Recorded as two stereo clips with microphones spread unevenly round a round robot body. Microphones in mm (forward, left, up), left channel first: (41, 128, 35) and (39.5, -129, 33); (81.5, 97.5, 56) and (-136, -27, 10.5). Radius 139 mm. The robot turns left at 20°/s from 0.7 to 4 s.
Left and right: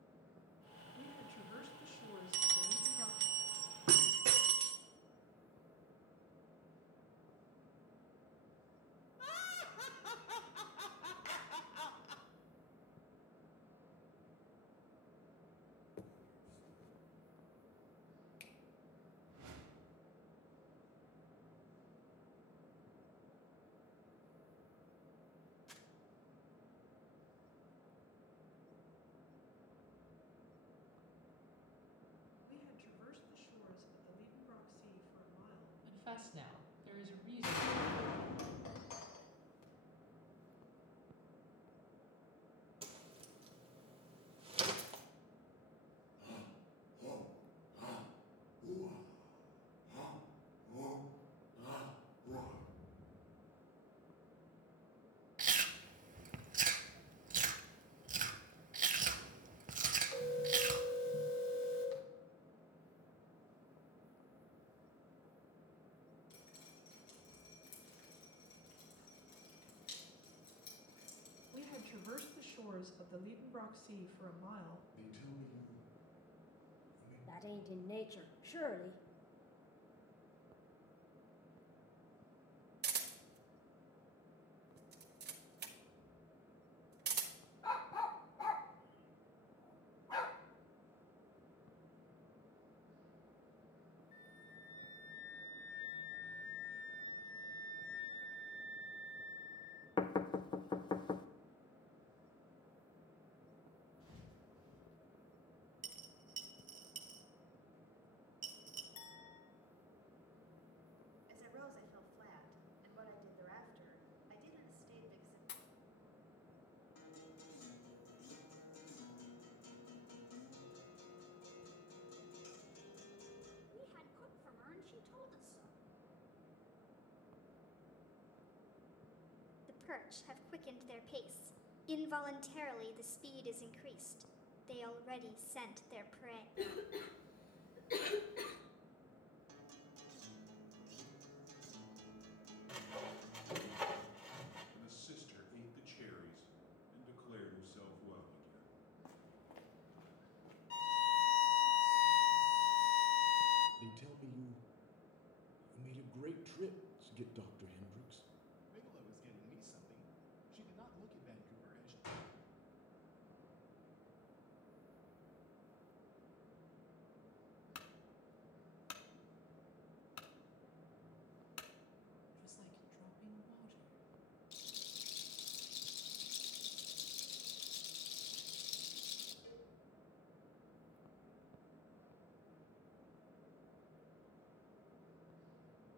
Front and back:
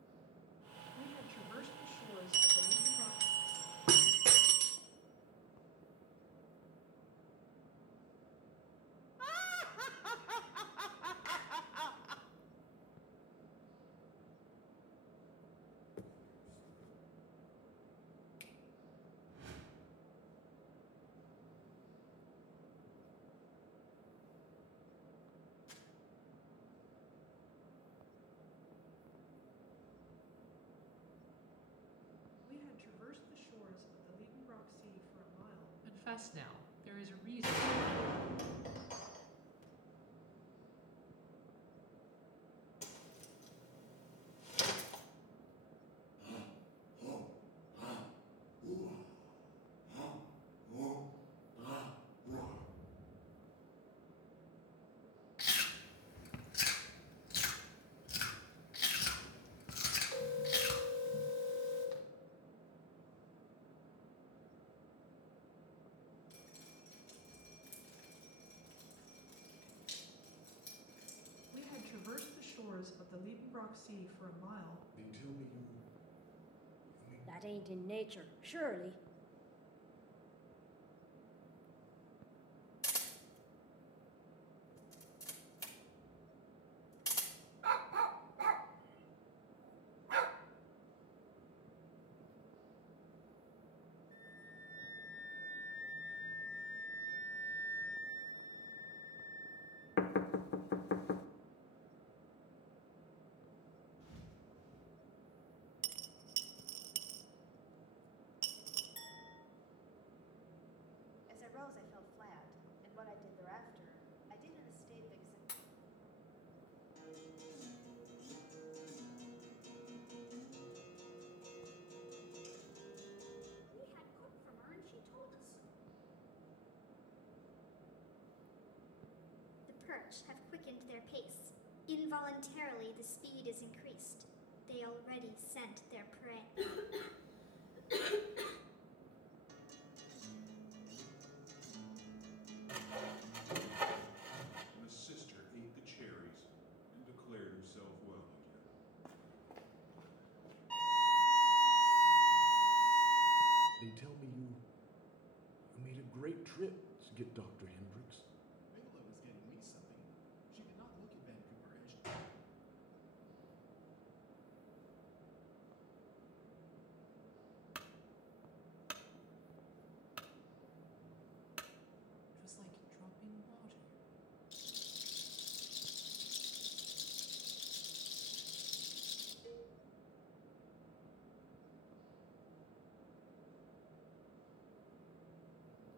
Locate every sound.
1.0 s a woman speaking: 135° left, 2.5 m; by 3.3 s 90° left, 2.5 m
2.3 s a bell: 95° right, 0.7 m; by 4.8 s 125° right, 0.7 m
9.2 s laughter: 130° left, 1.0 m
11.2 s a clap: 30° left, 1.5 m
16.0 s a finger snap: 60° left, 0.9 m
19.3 s a whoosh: 105° right, 0.8 m
25.7 s crumpling: straight ahead, 1.5 m
32.5 s a woman speaking: 120° left, 3 m
35.9 s a woman speaking: 155° right, 1.1 m
37.4 s a gunshot: 90° left, 3 m
42.8 s a whoosh: 35° right, 1.2 m
46.2 s a shout: 50° left, 6 m
52.3 s an explosion: 75° left, 1.8 m
55.4 s chewing: 30° right, 0.6 m
60.1 s a phone ringing: 50° left, 2.5 m
66.3 s dripping: 70° left, 4 m
71.5 s a woman speaking: 20° left, 2.5 m
75.0 s a man speaking: 80° left, 6 m
77.3 s a woman speaking: 150° left, 0.8 m
82.8 s a camera shutter: 55° right, 1.5 m
87.6 s a dog barking: 165° left, 0.7 m
94.1 s a flute: 85° left, 4 m
100.0 s knocking: 35° left, 0.6 m
104.0 s a thud: 20° left, 5.5 m
105.8 s a dropped coin: 155° right, 0.6 m
109.0 s a clink: 100° left, 1.6 m
111.3 s a woman speaking: 70° right, 1.6 m
115.5 s a pop: 70° left, 0.9 m
117.0 s a guitar: 90° left, 3.5 m
123.7 s a woman speaking: 5° right, 1.2 m
129.7 s a woman speaking: straight ahead, 0.9 m
136.6 s a cough: 50° left, 1.2 m
139.5 s a guitar: 100° right, 1.1 m
142.7 s sawing: 170° right, 1.5 m
144.7 s a man speaking: 55° left, 3.5 m
149.1 s footsteps: 115° left, 1.0 m; by 150.6 s 100° left, 3 m
150.7 s a violin: 125° left, 0.8 m
153.8 s a man speaking: 105° right, 1.0 m
158.7 s a man speaking: 5° right, 2 m
162.0 s a gunshot: 85° left, 4 m
167.8 s a clunk: 125° left, 0.8 m
172.3 s a woman speaking: 125° left, 2 m
174.5 s a rattle: 75° left, 0.7 m
179.4 s a cowbell: 85° left, 3.5 m